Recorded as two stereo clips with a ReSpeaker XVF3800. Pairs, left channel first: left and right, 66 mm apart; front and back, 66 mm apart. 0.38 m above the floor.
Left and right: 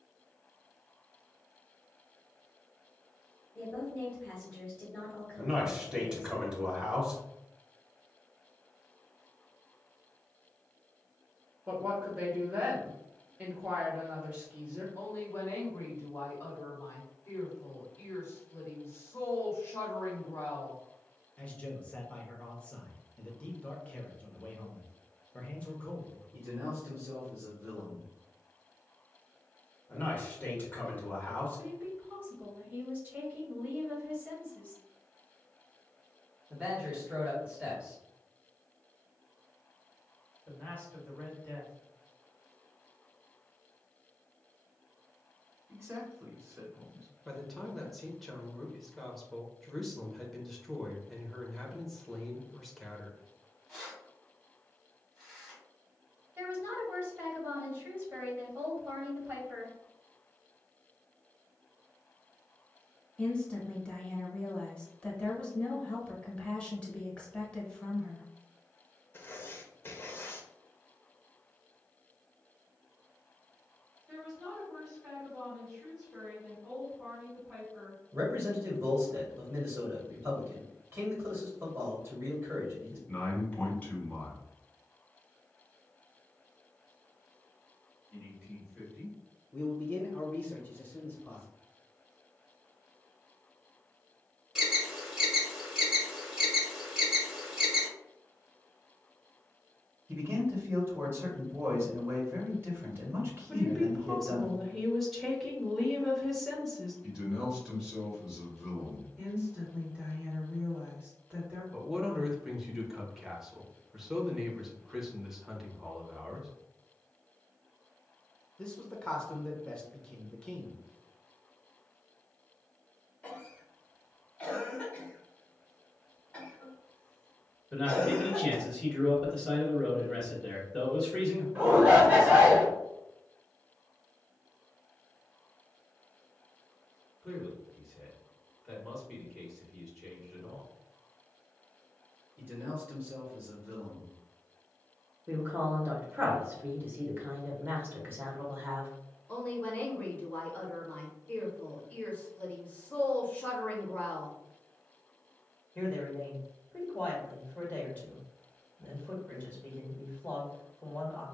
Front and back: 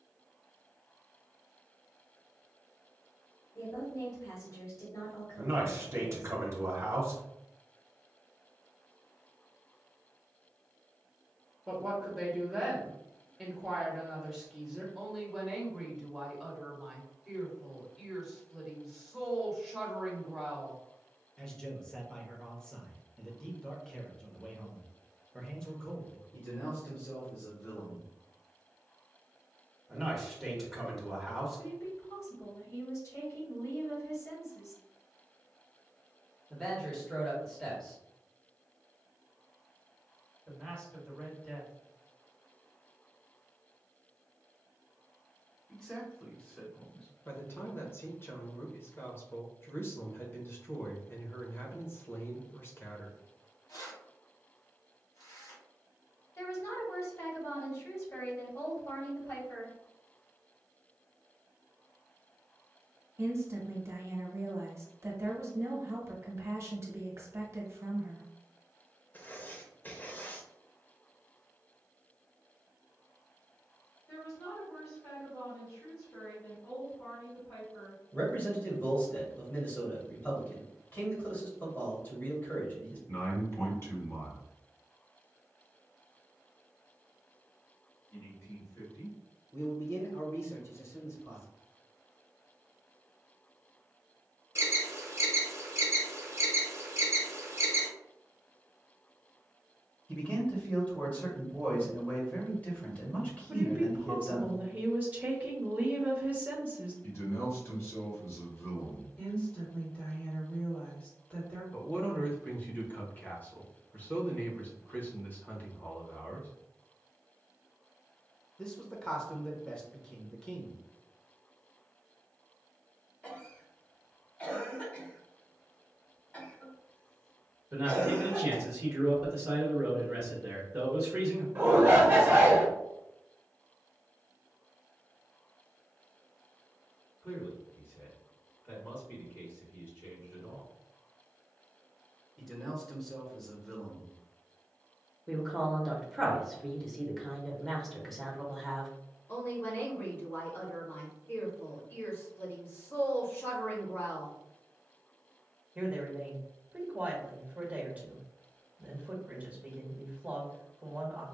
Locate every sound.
3.5 s a woman speaking: straight ahead, 1.8 m
5.4 s a man speaking: 165° right, 1.4 m
11.7 s a woman speaking: 85° right, 0.9 m
14.9 s a woman speaking: 90° left, 1.3 m
21.4 s a man speaking: 60° left, 0.8 m
26.3 s a man speaking: 50° right, 1.4 m
29.9 s a man speaking: 85° left, 1.3 m
31.6 s a woman speaking: 35° right, 1.6 m
36.5 s a man speaking: 65° right, 1.2 m
40.5 s a man speaking: 55° left, 1.5 m
45.7 s a man speaking: 70° right, 1.8 m
47.2 s a man speaking: 5° left, 0.9 m
53.7 s keys jangling: 5° right, 1.7 m
56.4 s a woman speaking: 35° right, 1.6 m
63.2 s a woman speaking: 160° left, 1.2 m
69.1 s writing: 50° left, 0.6 m
74.1 s a woman speaking: 10° right, 1.9 m
78.1 s a man speaking: 50° right, 1.8 m
83.1 s a man speaking: 25° left, 1.7 m
88.1 s a man speaking: 25° right, 1.8 m
89.5 s a man speaking: 25° left, 1.2 m
94.5 s an alarm: 170° right, 1.3 m
100.1 s a man speaking: 60° right, 1.6 m
103.5 s a woman speaking: 175° left, 0.8 m
107.0 s a man speaking: 15° right, 1.7 m
109.2 s a woman speaking: 50° right, 1.5 m
111.7 s a man speaking: 10° right, 0.9 m
118.6 s a man speaking: 45° left, 0.8 m
123.2 s a cough: 45° left, 1.2 m
127.7 s a man speaking: 160° left, 1.2 m
131.6 s a shout: 140° right, 1.5 m
137.2 s a man speaking: 5° left, 1.6 m
142.4 s a man speaking: 85° right, 1.3 m
145.3 s a woman speaking: 85° right, 1.0 m
149.3 s a woman speaking: 35° left, 1.2 m
155.8 s a man speaking: 130° left, 1.3 m